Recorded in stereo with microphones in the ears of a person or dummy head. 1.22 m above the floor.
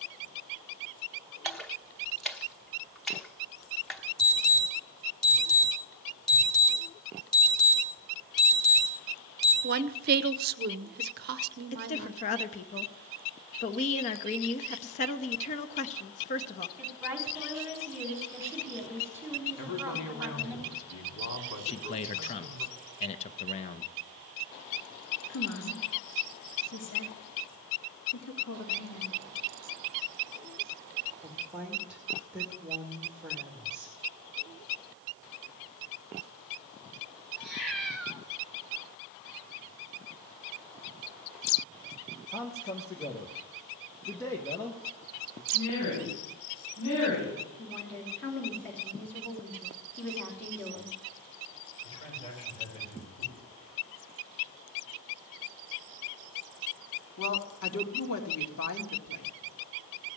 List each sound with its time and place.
1.4 s a splash: centre (ahead or behind), 0.9 m
4.2 s an alarm: 5° left (ahead or behind), 3.5 m
9.6 s a woman speaking: 50° right (ahead or behind), 0.6 m
11.7 s a woman speaking: 35° left (ahead or behind), 1.0 m
16.8 s a woman speaking: 15° right (ahead or behind), 4 m
19.6 s a man speaking: 80° left, 3.5 m
21.6 s a man speaking: 35° left (ahead or behind), 0.8 m
25.3 s a woman speaking: 90° left, 2.5 m
31.2 s a woman speaking: 5° right (ahead or behind), 2.0 m
37.4 s a cat meowing: centre (ahead or behind), 2 m
42.3 s a man speaking: 20° left (ahead or behind), 1.2 m
45.5 s a woman speaking: 75° left (ahead or behind), 9.5 m
47.6 s a woman speaking: 5° left (ahead or behind), 3.5 m
51.8 s a man speaking: 30° left (ahead or behind), 6 m
57.2 s a woman speaking: 75° left (ahead or behind), 2 m